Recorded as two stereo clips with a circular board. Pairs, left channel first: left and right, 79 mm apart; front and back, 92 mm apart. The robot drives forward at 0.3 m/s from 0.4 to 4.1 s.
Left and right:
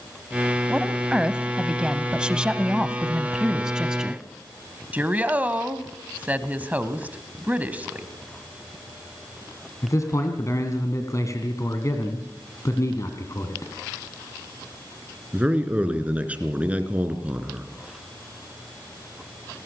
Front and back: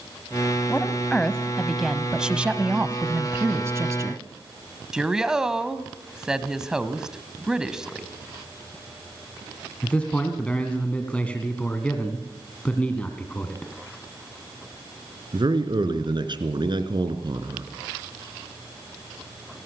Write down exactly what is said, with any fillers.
What on earth? I began, but she shut me off with an imperious gesture. Cheerio, said his host, Britishly. At this point, the bearings of the mid-glacier depot are given, but need not be quoted. Very early the next morning, I called upon her.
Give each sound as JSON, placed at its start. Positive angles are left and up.
{"t": 0.7, "sound": "a woman speaking", "azimuth_deg": -30, "distance_m": 1.0}
{"t": 4.9, "sound": "a woman speaking", "azimuth_deg": -110, "distance_m": 1.4}
{"t": 9.8, "sound": "a man speaking", "azimuth_deg": 70, "distance_m": 2.0}
{"t": 15.3, "sound": "a man speaking", "azimuth_deg": -160, "distance_m": 2.5}